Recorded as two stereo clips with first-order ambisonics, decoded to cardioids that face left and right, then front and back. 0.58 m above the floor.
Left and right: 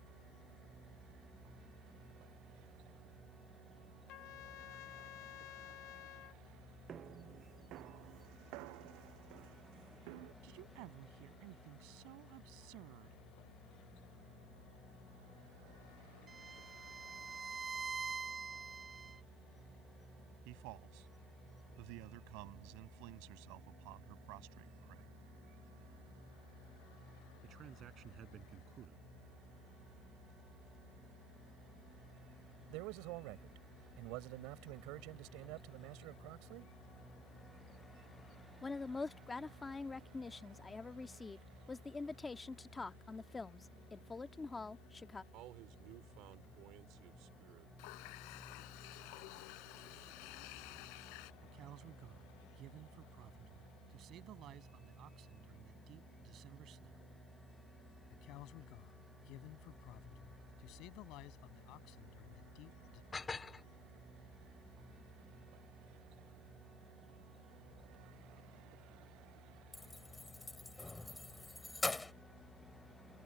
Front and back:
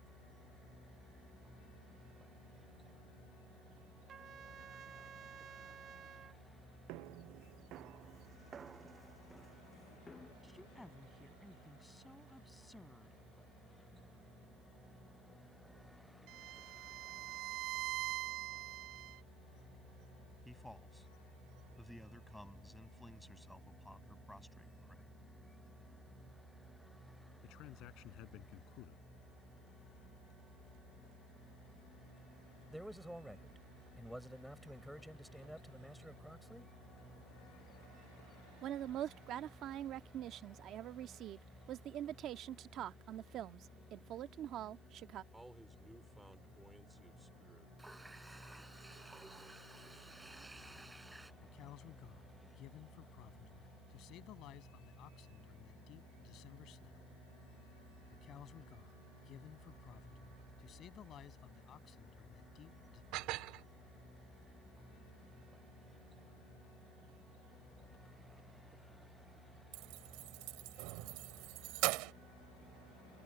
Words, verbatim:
Did you ever hear anything so absurd? He falls, but the other comes and flings herself upon her prostrate prey. The transaction had been concluded. There was his own record, and was it enough to encourage him to stand up to the master of Croxley? One of the most gratifying recognitions I ever received was the invitation to talk on the films in Fullerton Hall, Chicago. All his newfound buoyancy of spirit. The cows were gone, given for profit, to save the lives of the oxen during the deep December snow. The cows were gone, given for profit, to save the lives of the oxen during the deep...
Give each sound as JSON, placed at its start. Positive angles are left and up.
{"t": 4.1, "sound": "a trumpet", "azimuth_deg": 120}
{"t": 6.9, "sound": "footsteps", "azimuth_deg": -150}
{"t": 10.4, "sound": "a woman speaking", "azimuth_deg": -85}
{"t": 16.3, "sound": "a violin", "azimuth_deg": -160}
{"t": 20.4, "sound": "a man speaking", "azimuth_deg": -85}
{"t": 27.4, "sound": "a man speaking", "azimuth_deg": -35}
{"t": 32.7, "sound": "a man speaking", "azimuth_deg": -90}
{"t": 38.6, "sound": "a woman speaking", "azimuth_deg": 160}
{"t": 45.3, "sound": "a man speaking", "azimuth_deg": -95}
{"t": 47.8, "sound": "a running tap", "azimuth_deg": 95}
{"t": 51.4, "sound": "a man speaking", "azimuth_deg": -40}
{"t": 58.1, "sound": "a man speaking", "azimuth_deg": 55}
{"t": 63.1, "sound": "dishes clattering", "azimuth_deg": 165}
{"t": 69.7, "sound": "keys jangling", "azimuth_deg": 170}